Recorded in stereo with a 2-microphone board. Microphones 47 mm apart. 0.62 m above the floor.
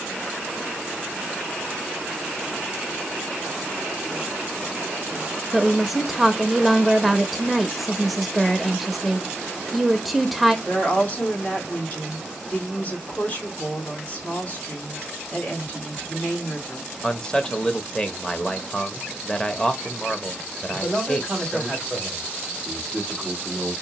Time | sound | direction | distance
5.5 | a woman speaking | centre (ahead or behind) | 0.6 m
10.7 | a woman speaking | 35° left (ahead or behind) | 3 m
17.0 | a man speaking | 15° left (ahead or behind) | 0.7 m
20.7 | a man speaking | 5° left (ahead or behind) | 3.5 m
22.6 | a man speaking | centre (ahead or behind) | 1.5 m